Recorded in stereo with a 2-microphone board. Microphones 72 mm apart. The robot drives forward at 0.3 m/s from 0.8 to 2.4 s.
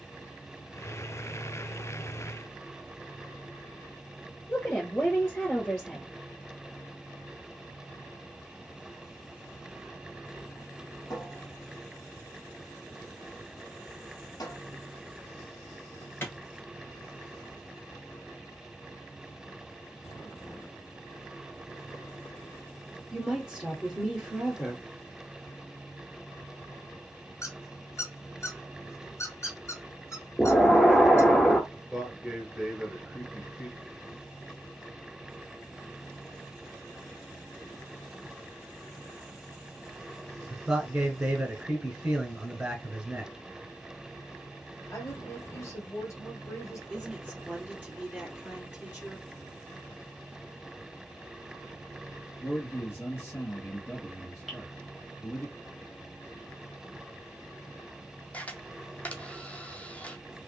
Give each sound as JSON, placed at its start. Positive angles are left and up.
{"t": 4.5, "sound": "a woman speaking", "side_deg": 20, "distance_m": 1.7}
{"t": 11.1, "sound": "a cupboard door", "side_deg": 55, "distance_m": 1.4}
{"t": 16.2, "sound": "a clap", "side_deg": 30, "distance_m": 1.2}
{"t": 23.1, "sound": "a woman speaking", "side_deg": -10, "distance_m": 1.7}
{"t": 27.4, "sound": "a squeak", "side_deg": 45, "distance_m": 0.7}
{"t": 30.4, "sound": "an explosion", "side_deg": 0, "distance_m": 0.6}
{"t": 31.7, "sound": "a man speaking", "side_deg": -20, "distance_m": 1.4}
{"t": 40.5, "sound": "a man speaking", "side_deg": -15, "distance_m": 1.1}
{"t": 44.9, "sound": "a woman speaking", "side_deg": 40, "distance_m": 1.7}
{"t": 46.9, "sound": "a woman speaking", "side_deg": -25, "distance_m": 2.0}
{"t": 52.4, "sound": "a man speaking", "side_deg": 35, "distance_m": 1.7}
{"t": 54.5, "sound": "dripping", "side_deg": 0, "distance_m": 1.2}
{"t": 58.3, "sound": "a camera shutter", "side_deg": 15, "distance_m": 0.6}